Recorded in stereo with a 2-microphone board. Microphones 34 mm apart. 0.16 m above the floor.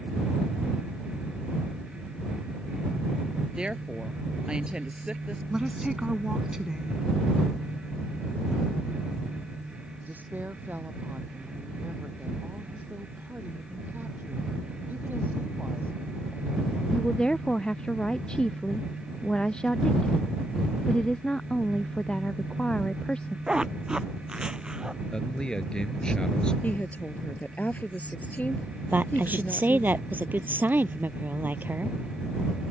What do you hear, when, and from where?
3.6 s a woman speaking: 30° right (ahead or behind)
5.5 s a woman speaking: 20° right (ahead or behind)
10.1 s a woman speaking: 65° right (ahead or behind)
16.9 s a woman speaking: 25° left (ahead or behind)
23.5 s a zipper: 25° right (ahead or behind)
25.1 s a man speaking: 25° left (ahead or behind)
26.6 s a woman speaking: 55° left (ahead or behind)
28.9 s a woman speaking: 70° right (ahead or behind)